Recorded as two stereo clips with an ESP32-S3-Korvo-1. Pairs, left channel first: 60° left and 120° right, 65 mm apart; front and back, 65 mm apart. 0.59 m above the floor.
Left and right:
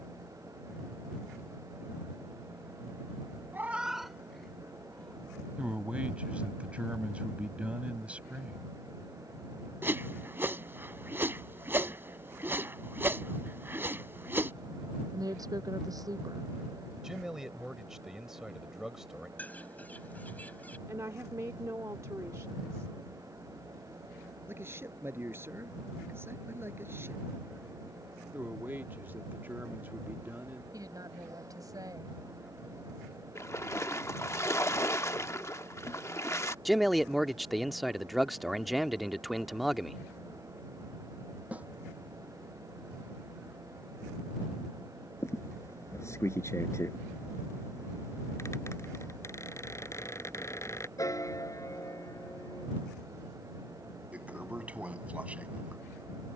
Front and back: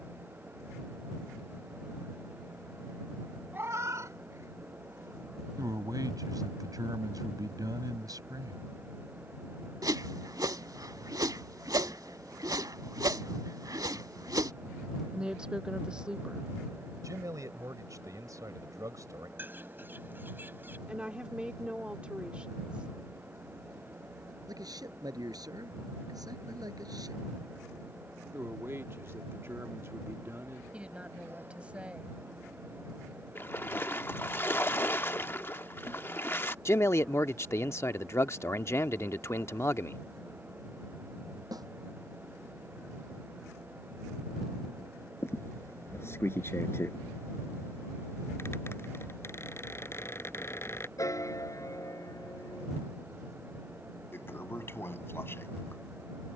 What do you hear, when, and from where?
3.5 s a cat meowing: 140° right; by 5.2 s 140° left
5.6 s a man speaking: 170° left
9.8 s a whoosh: 170° right
15.1 s a woman speaking: 105° right
17.0 s a man speaking: 160° left
19.4 s a bird: 125° left
20.9 s a woman speaking: 115° right
24.5 s a man speaking: 170° right
28.3 s a man speaking: 160° right
30.7 s a woman speaking: 110° right
33.4 s a splash: 40° left
36.6 s a man speaking: 30° right
41.5 s a snare drum: 175° left
45.2 s a squeak: 35° left
51.0 s a piano: 30° left
54.1 s a toilet flushing: 50° right